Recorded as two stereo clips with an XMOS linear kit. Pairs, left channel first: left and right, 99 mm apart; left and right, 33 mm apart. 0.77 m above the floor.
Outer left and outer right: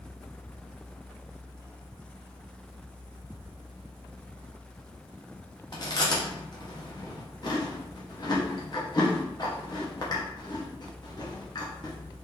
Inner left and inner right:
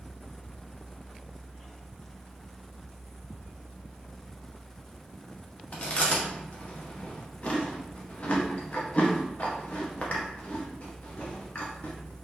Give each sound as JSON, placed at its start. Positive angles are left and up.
{"t": 5.7, "sound": "chewing", "side_deg": 45, "distance_m": 0.9}